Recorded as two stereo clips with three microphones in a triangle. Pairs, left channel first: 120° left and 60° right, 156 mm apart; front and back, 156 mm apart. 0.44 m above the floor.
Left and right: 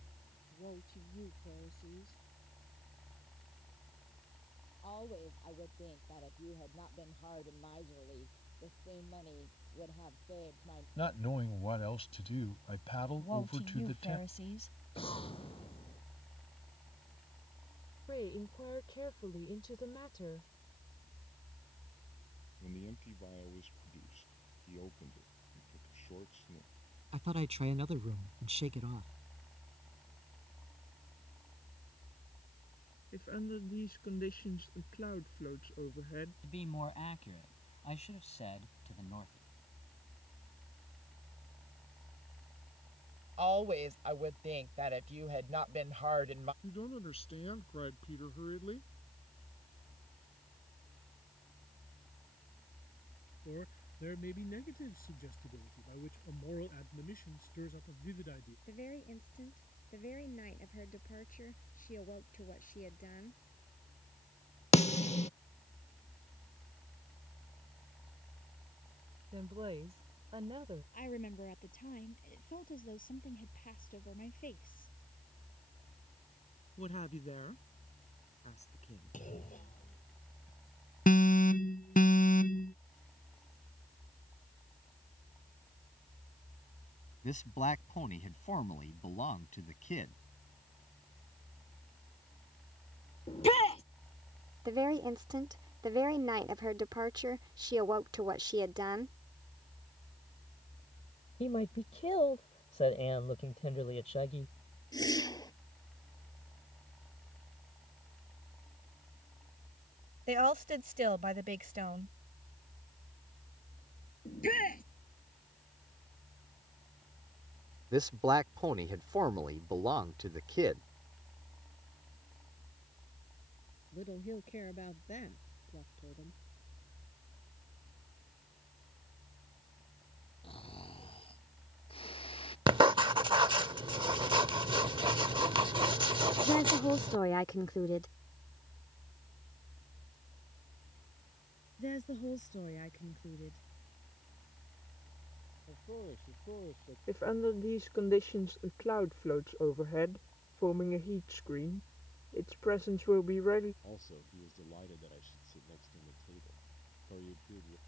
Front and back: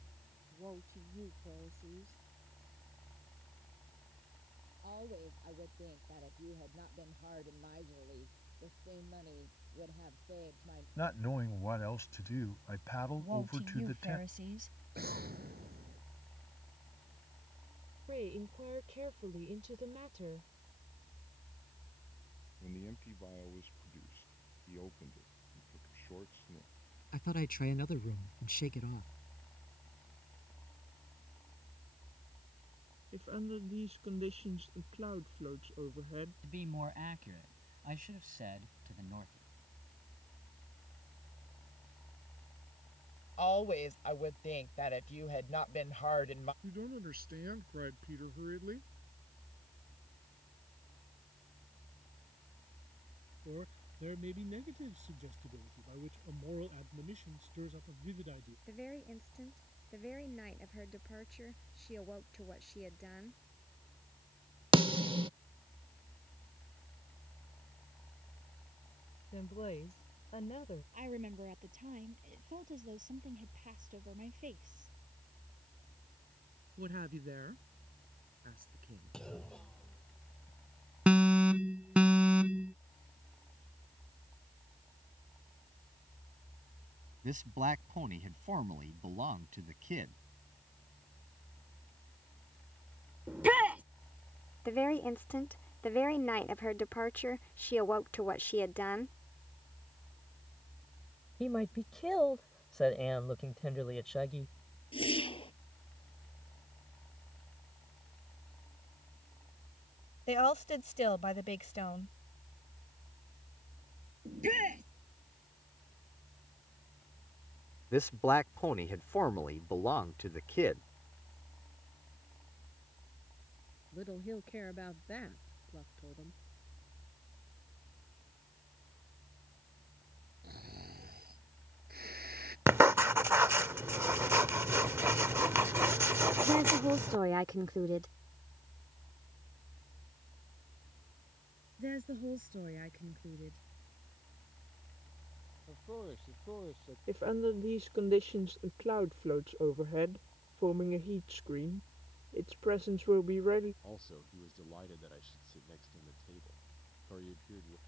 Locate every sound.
0.5 s a woman speaking: 110° left
4.8 s a woman speaking: 170° left
11.0 s a man speaking: 70° left
13.2 s a woman speaking: 165° left
14.9 s an explosion: 175° left
18.1 s a woman speaking: 165° left
22.6 s a man speaking: 75° left
27.1 s a man speaking: 15° right
33.1 s a woman speaking: 135° left
36.4 s a man speaking: 160° left
43.4 s a woman speaking: 25° right
46.6 s a man speaking: 170° left
53.5 s a man speaking: 140° left
58.7 s a woman speaking: 90° left
64.7 s a snare drum: 140° left
69.3 s a woman speaking: 20° right
70.9 s a woman speaking: 145° left
76.8 s a woman speaking: 160° left
79.1 s a clunk: 85° left
81.1 s an alarm: 100° left
87.2 s a man speaking: 150° left
93.3 s a shout: 105° left
94.7 s a woman speaking: 60° right
101.4 s a man speaking: 85° left
104.9 s a whoosh: 55° left
110.3 s a woman speaking: 35° right
114.2 s a shout: 145° left
117.9 s a man speaking: 55° right
123.9 s a woman speaking: 80° left
130.4 s snoring: 175° left
132.7 s writing: 110° right
136.4 s a woman speaking: 150° left
141.8 s a woman speaking: 155° left
145.7 s a man speaking: 90° left
147.1 s a woman speaking: 175° left
153.8 s a man speaking: 85° left